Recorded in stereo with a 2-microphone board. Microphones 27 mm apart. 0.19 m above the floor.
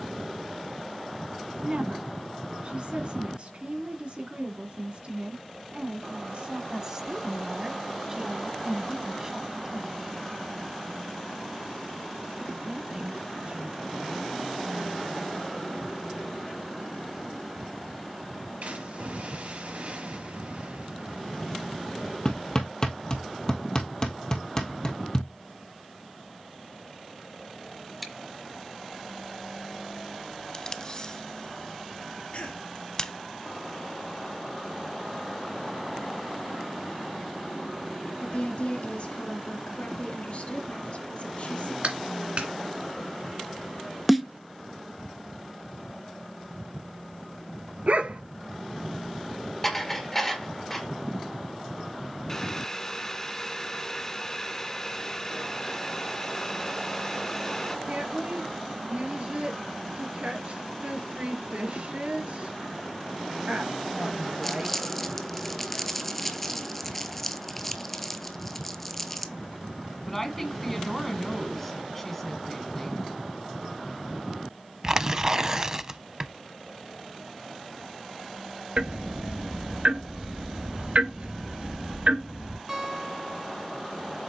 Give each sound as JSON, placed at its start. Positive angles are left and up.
{"t": 1.6, "sound": "a woman speaking", "side_deg": -50, "distance_m": 2.0}
{"t": 6.7, "sound": "a woman speaking", "side_deg": -25, "distance_m": 1.1}
{"t": 12.6, "sound": "a woman speaking", "side_deg": -50, "distance_m": 5.0}
{"t": 18.6, "sound": "a splash", "side_deg": -70, "distance_m": 4.0}
{"t": 22.2, "sound": "hammering", "side_deg": 30, "distance_m": 1.7}
{"t": 28.0, "sound": "chewing", "side_deg": 5, "distance_m": 1.3}
{"t": 30.5, "sound": "tape being pulled", "side_deg": 30, "distance_m": 0.6}
{"t": 32.3, "sound": "a cough", "side_deg": 65, "distance_m": 3.5}
{"t": 38.2, "sound": "a woman speaking", "side_deg": 60, "distance_m": 3.5}
{"t": 41.8, "sound": "a clap", "side_deg": -55, "distance_m": 2.0}
{"t": 44.1, "sound": "a snare drum", "side_deg": 0, "distance_m": 0.6}
{"t": 47.9, "sound": "a dog barking", "side_deg": -70, "distance_m": 1.0}
{"t": 49.6, "sound": "dishes clattering", "side_deg": 10, "distance_m": 2.0}
{"t": 52.3, "sound": "boiling", "side_deg": 20, "distance_m": 1.2}
{"t": 57.9, "sound": "a woman speaking", "side_deg": -55, "distance_m": 2.5}
{"t": 64.4, "sound": "crumpling", "side_deg": 10, "distance_m": 0.8}
{"t": 70.0, "sound": "a woman speaking", "side_deg": 15, "distance_m": 1.8}
{"t": 74.8, "sound": "tearing paper", "side_deg": -25, "distance_m": 0.5}
{"t": 78.8, "sound": "ticking", "side_deg": -50, "distance_m": 0.8}
{"t": 82.7, "sound": "a guitar", "side_deg": -15, "distance_m": 1.7}